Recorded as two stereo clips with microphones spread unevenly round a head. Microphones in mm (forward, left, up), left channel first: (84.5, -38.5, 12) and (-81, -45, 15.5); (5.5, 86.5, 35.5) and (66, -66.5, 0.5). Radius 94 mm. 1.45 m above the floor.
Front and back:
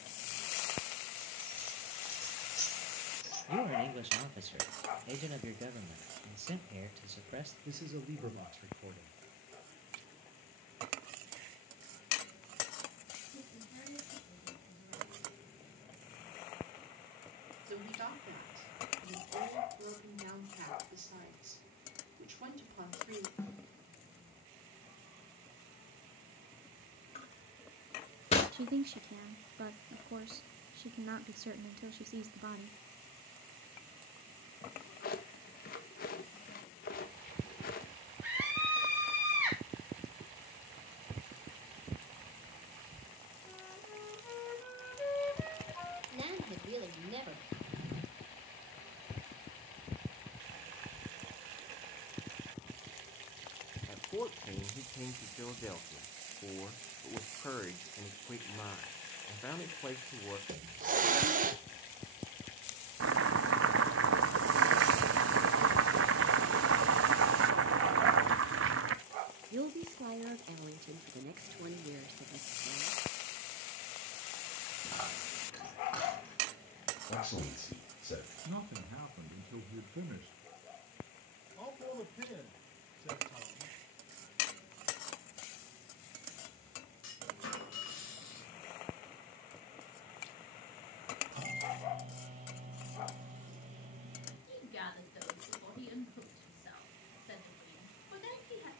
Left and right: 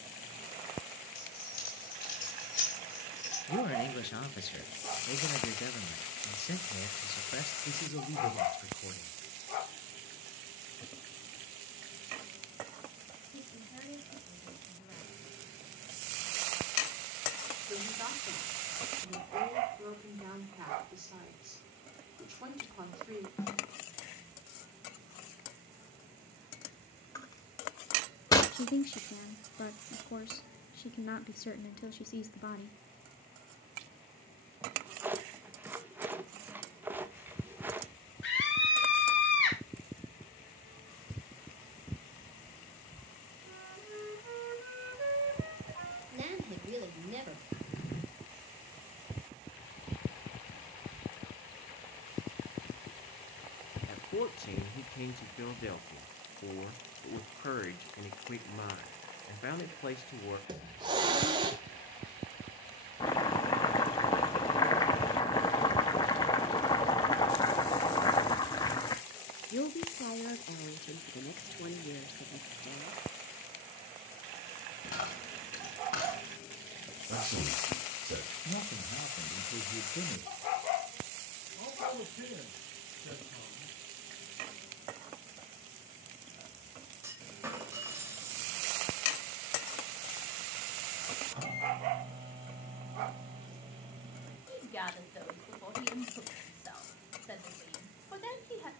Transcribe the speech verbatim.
You are an English officer, agent of your government, and sent here to suppress. This is a legal recording. So you got that, and an old broken down cat besides, which went upon three. She thinks she can, but, of course, she cannot be certain until she sees the body. Nan had really never... At fourteen, he came to Philadelphia for, with courage and a quick mind, and found a place to work. You'll be Squire of Ellington for the next twenty years, said Missus Dale. Excellency said nothing happened until he had finished. I'll tell the kid, said Tom. He gathered those before he unhooked himself, said the Queen, for then he had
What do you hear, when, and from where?
1.1 s keys jangling: 85° left, 5 m; by 3.4 s 70° left, 4.5 m
3.5 s a man speaking: 125° left, 0.8 m
7.7 s a man speaking: 135° left, 1.4 m
13.3 s a woman speaking: 45° left, 7 m
17.7 s a woman speaking: 135° right, 4.5 m
23.4 s a snare drum: 70° left, 0.6 m
27.1 s crushing: 55° left, 1.8 m
28.5 s a woman speaking: 155° left, 0.6 m
34.6 s a drawer: 20° left, 0.8 m
38.2 s a scream: 105° left, 1.0 m
43.5 s a flute: 80° right, 2.5 m
46.1 s a woman speaking: 120° right, 1.7 m
47.5 s a drawer: 150° left, 2 m
53.9 s a man speaking: 80° left, 0.9 m
60.5 s a hiss: 140° right, 1.0 m
63.0 s chopping: straight behind, 0.6 m
69.5 s a woman speaking: 150° left, 0.7 m
74.8 s a dropped coin: 85° left, 3.5 m
77.1 s a man speaking: 45° right, 2.5 m
78.5 s a man speaking: 160° left, 0.9 m
81.6 s a man speaking: 75° right, 4.5 m
87.0 s a clunk: 10° left, 3 m
91.3 s a microwave: 135° right, 3 m
94.5 s a woman speaking: 30° left, 3 m